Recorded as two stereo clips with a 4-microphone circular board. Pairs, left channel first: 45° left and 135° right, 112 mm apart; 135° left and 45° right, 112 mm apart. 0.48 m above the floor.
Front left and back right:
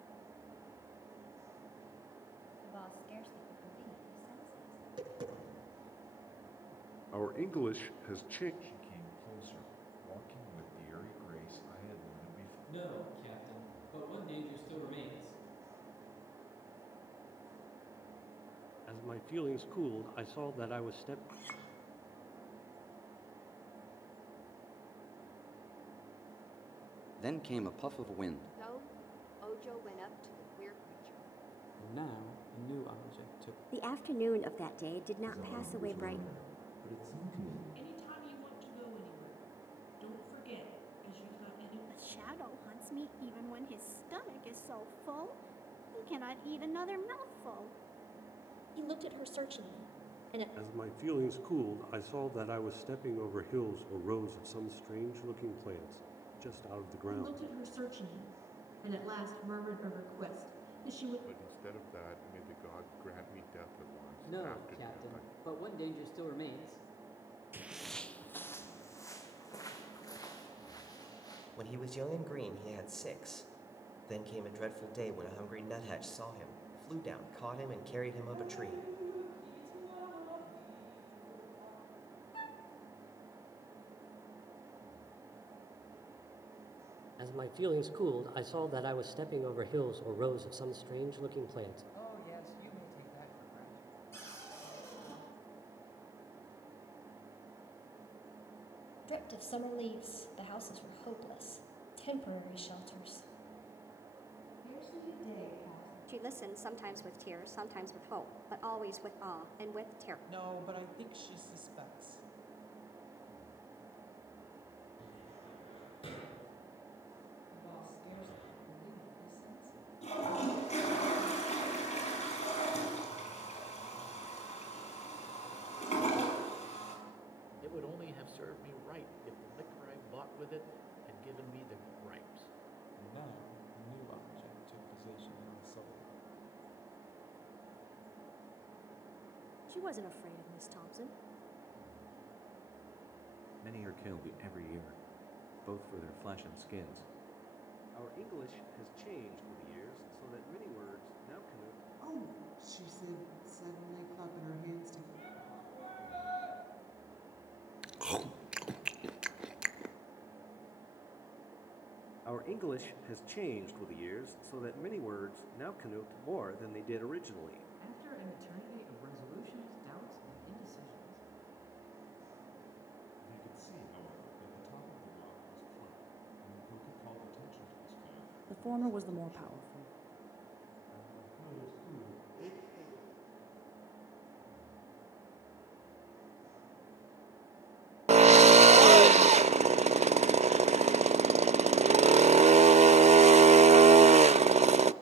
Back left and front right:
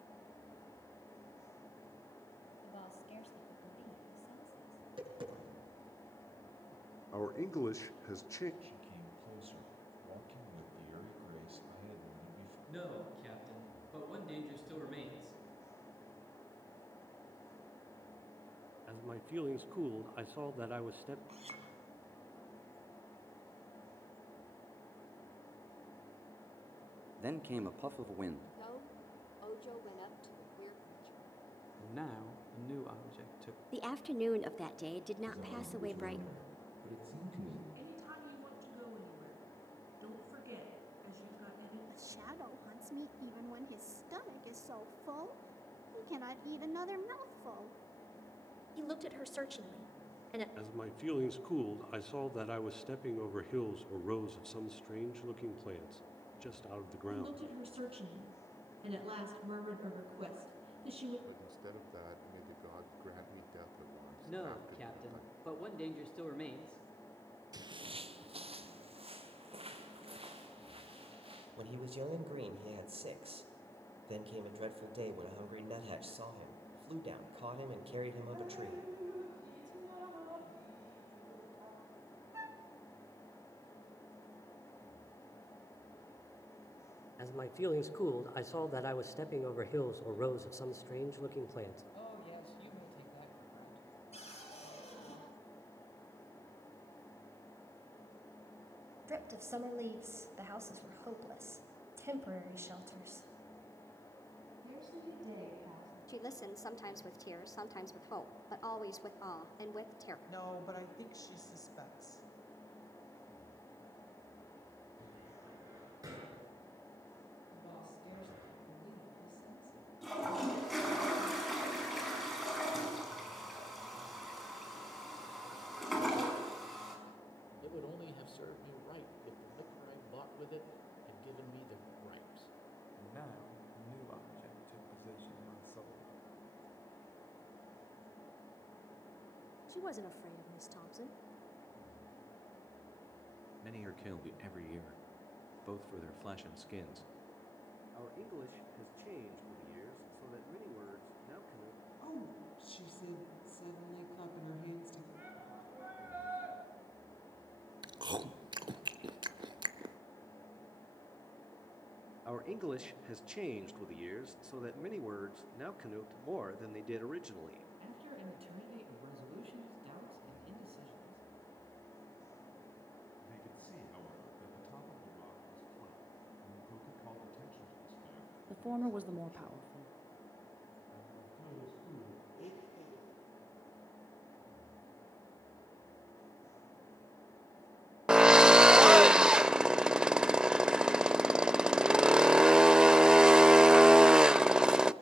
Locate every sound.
2.6 s a woman speaking: 120° left, 2 m; by 4.8 s 125° left, 3.5 m
4.8 s tapping: 90° right, 6.5 m
7.1 s a man speaking: 105° left, 1.0 m
8.6 s a man speaking: 30° right, 3 m
12.7 s a man speaking: 45° left, 6.5 m
18.9 s a man speaking: 10° right, 0.7 m
21.3 s a clink: 25° right, 2.5 m
27.2 s a man speaking: 30° right, 0.9 m
28.6 s a woman speaking: 120° left, 1.0 m
31.8 s a man speaking: 55° left, 1.0 m
33.7 s a woman speaking: 45° left, 0.7 m
35.3 s a man speaking: 75° right, 6 m
37.8 s a woman speaking: 15° left, 5 m
41.9 s a woman speaking: 75° right, 0.8 m
48.8 s a woman speaking: 135° right, 1.7 m
50.6 s a man speaking: 145° right, 1.2 m
57.1 s a woman speaking: 75° right, 4.5 m
61.3 s a man speaking: 20° right, 1.2 m
64.3 s a man speaking: 60° left, 1.6 m
67.5 s footsteps: 80° right, 0.5 m; by 71.5 s 10° right, 4 m
71.6 s a man speaking: 40° right, 2.5 m
78.3 s dripping: 100° right, 7 m
82.3 s a flute: 15° left, 1.1 m
87.2 s a man speaking: 170° right, 1.2 m
91.9 s a man speaking: 105° left, 2.5 m
94.1 s a cupboard door: 110° left, 8.5 m
99.1 s a woman speaking: 20° left, 2.5 m
104.6 s a woman speaking: 5° left, 3.5 m
106.1 s a woman speaking: 170° left, 1.3 m
110.3 s a woman speaking: 170° right, 2.5 m
115.0 s a cupboard door: 10° left, 8 m
117.5 s a woman speaking: 90° left, 8.5 m
120.0 s a toilet flushing: 45° left, 5.5 m
127.6 s a man speaking: 150° left, 1.8 m
133.0 s a man speaking: 65° left, 2 m
139.7 s a woman speaking: 175° left, 0.9 m
143.6 s a man speaking: 130° right, 1.1 m
147.9 s a man speaking: 20° right, 1.3 m
152.0 s a woman speaking: 170° left, 3.5 m
155.2 s a shout: 25° left, 7 m
157.8 s chewing: 55° right, 0.8 m
162.2 s a man speaking: 20° left, 1.0 m
167.8 s a man speaking: 75° right, 5 m
173.2 s a man speaking: 60° left, 3 m
178.5 s a woman speaking: 95° right, 0.7 m
180.9 s a man speaking: 95° left, 3 m
182.3 s a blender: 140° left, 6 m
188.1 s a drill: 125° right, 0.5 m